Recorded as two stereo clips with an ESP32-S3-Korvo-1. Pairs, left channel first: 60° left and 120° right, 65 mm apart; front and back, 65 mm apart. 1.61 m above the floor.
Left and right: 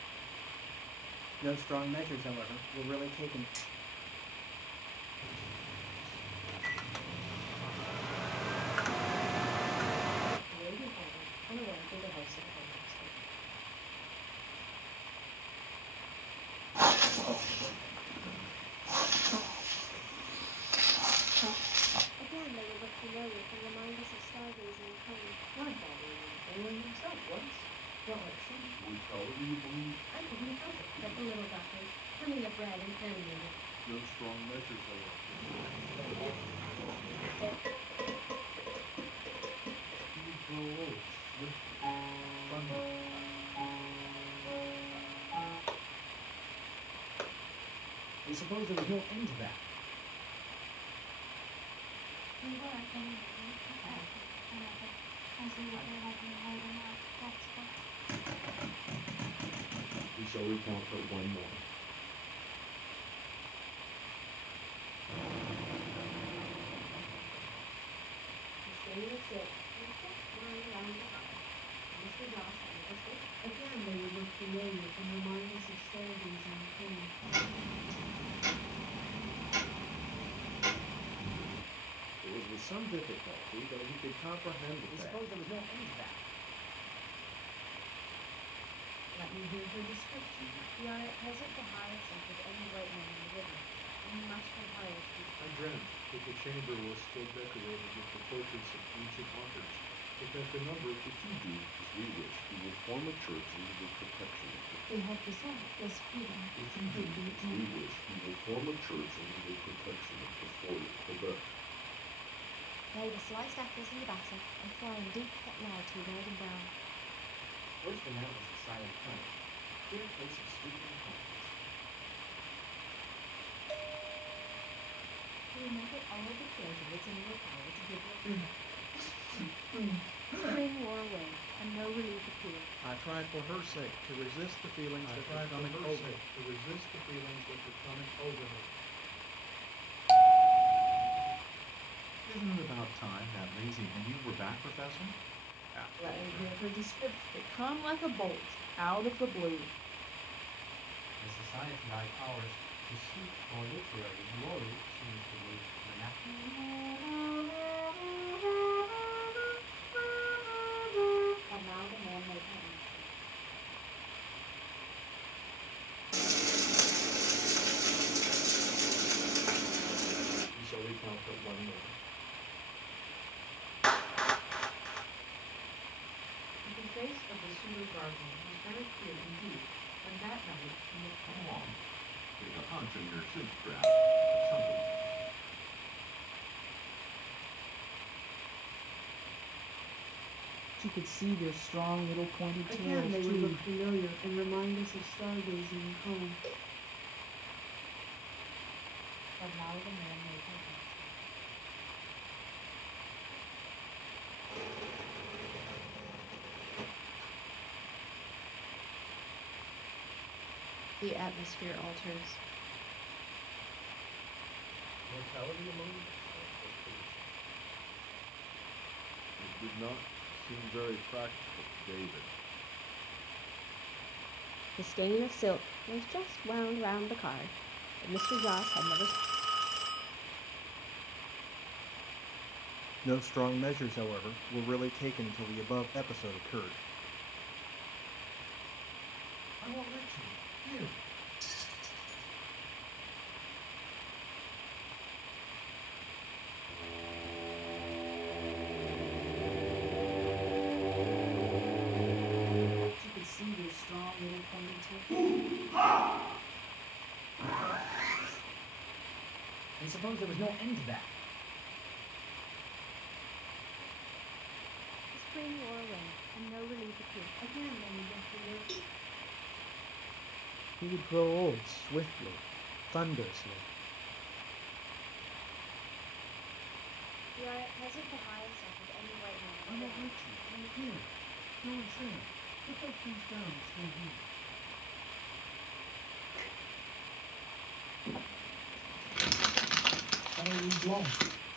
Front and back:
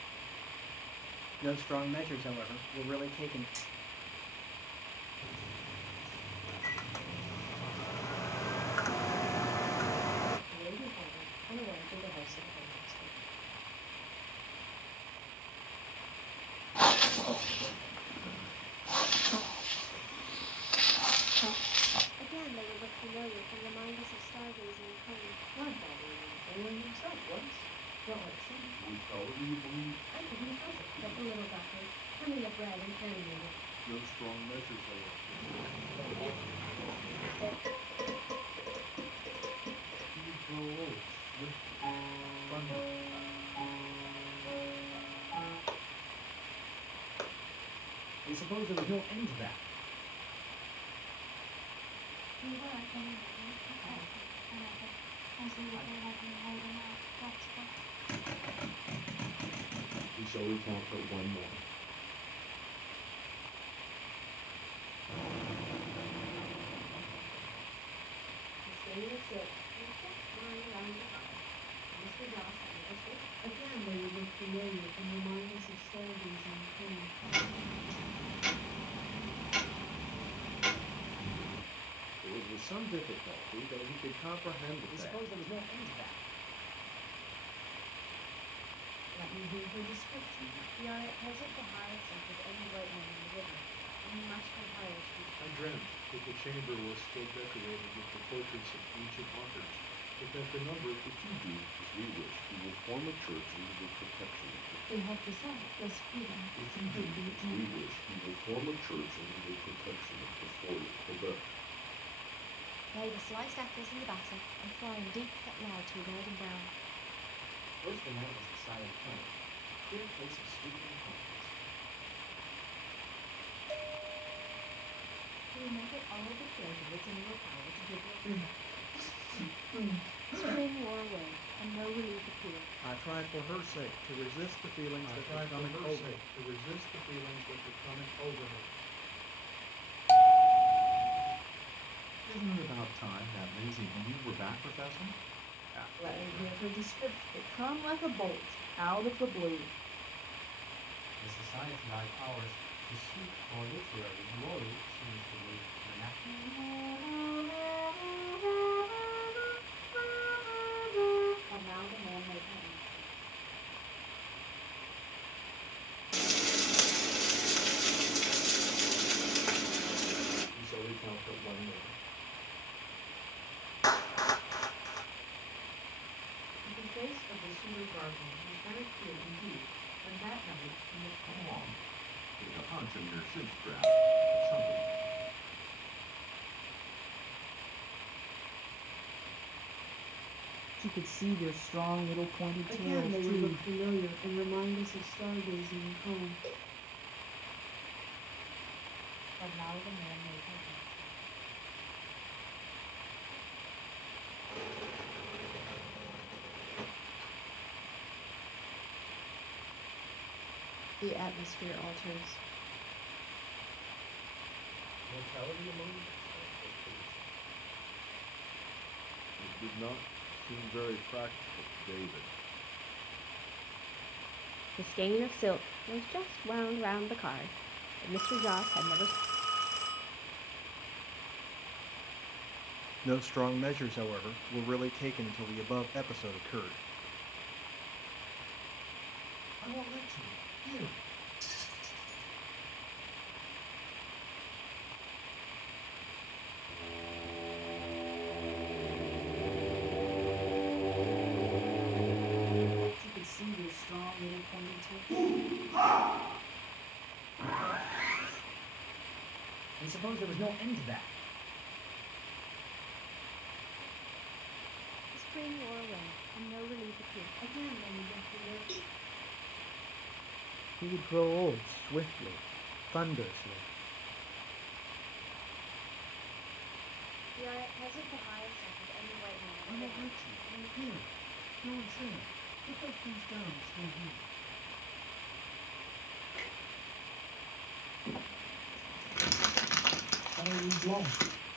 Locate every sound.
1.4 s a man speaking: 75° right, 1.0 m
3.5 s hammering: 150° left, 3.5 m
5.2 s a microwave: 35° right, 0.7 m
10.5 s a woman speaking: 175° left, 4 m
16.8 s breathing: 70° right, 0.8 m
22.2 s a woman speaking: 85° right, 1.1 m
25.6 s a woman speaking: 160° right, 3 m
28.8 s a man speaking: 120° left, 4 m
30.1 s a woman speaking: 160° left, 3.5 m
33.9 s a man speaking: 10° left, 1.2 m
35.3 s footsteps: 130° right, 2.5 m; by 37.5 s 155° right, 1.9 m
37.6 s dishes clattering: 175° left, 5 m
40.1 s a man speaking: 140° right, 2 m
41.8 s a piano: 75° right, 2.5 m
45.7 s chopping: 15° left, 1.7 m
48.3 s a man speaking: 120° right, 1.9 m
52.4 s a woman speaking: 165° left, 5 m
57.8 s a zipper: 70° right, 2.5 m
60.2 s a man speaking: 170° right, 1.6 m
65.1 s an explosion: 50° right, 1.3 m
68.7 s a woman speaking: 165° right, 3 m
73.4 s a woman speaking: 125° left, 4.5 m
77.2 s ticking: 100° right, 2 m
82.2 s a man speaking: 110° right, 0.9 m
84.9 s a man speaking: 10° right, 1.2 m
89.1 s a woman speaking: 170° left, 2.5 m
90.8 s a woman speaking: 115° left, 1.3 m
95.4 s a man speaking: 75° right, 2.0 m
101.0 s a man speaking: 120° left, 1.0 m
104.9 s a woman speaking: 105° right, 1.7 m
106.6 s a man speaking: 155° right, 2.5 m
112.9 s a woman speaking: 90° left, 0.9 m
117.8 s a man speaking: 170° right, 3 m
123.7 s a bell: 165° left, 1.7 m
125.5 s a woman speaking: 115° left, 1.2 m
128.2 s crying: 155° right, 3 m
130.3 s a woman speaking: straight behind, 0.9 m
132.8 s a man speaking: 45° right, 0.7 m
135.0 s a man speaking: 120° left, 1.9 m
140.1 s a bell: 60° right, 0.8 m
142.3 s a man speaking: 155° left, 1.4 m
146.0 s a woman speaking: 150° right, 3 m
147.3 s a woman speaking: 150° left, 1.1 m
151.2 s a man speaking: 170° left, 5 m
156.2 s a flute: 10° right, 1.7 m
161.5 s a woman speaking: 170° left, 1.7 m
166.1 s frying: 90° right, 3 m
170.6 s a man speaking: 25° right, 2.5 m
173.8 s a clap: 20° right, 0.5 m
176.7 s a woman speaking: 130° left, 3 m
181.3 s a man speaking: 175° left, 5 m
183.8 s a bell: 110° left, 0.8 m
190.8 s a woman speaking: 130° right, 0.5 m
192.7 s a woman speaking: 170° left, 2 m
196.4 s a cowbell: 125° left, 1.8 m
199.4 s a woman speaking: 130° right, 3 m
204.5 s a rattle: 110° right, 2.5 m
211.0 s a woman speaking: 25° right, 0.8 m
215.1 s a man speaking: 160° left, 5 m
219.4 s a man speaking: 60° right, 0.6 m
224.8 s a woman speaking: 65° left, 0.5 m
228.2 s a phone ringing: 35° right, 1.4 m
233.0 s a man speaking: 95° left, 0.5 m
239.6 s a man speaking: 175° left, 4.5 m
241.4 s a bell: 145° left, 4 m
246.7 s singing: 35° right, 2 m
253.0 s a woman speaking: 145° right, 1.8 m
255.1 s a shout: 175° left, 5 m
257.4 s a zipper: 125° right, 2.0 m
259.8 s a man speaking: 120° left, 1.5 m
265.1 s a woman speaking: 165° right, 0.5 m
267.4 s a woman speaking: 125° left, 2 m
268.7 s a cowbell: 135° left, 1.4 m
270.8 s a man speaking: 55° left, 0.5 m
277.4 s a woman speaking: 110° left, 1.0 m
279.7 s a man speaking: 160° left, 3.5 m
286.3 s a clunk: 100° right, 2.5 m
288.1 s crumpling: 5° right, 1.1 m
290.4 s a man speaking: 130° left, 2 m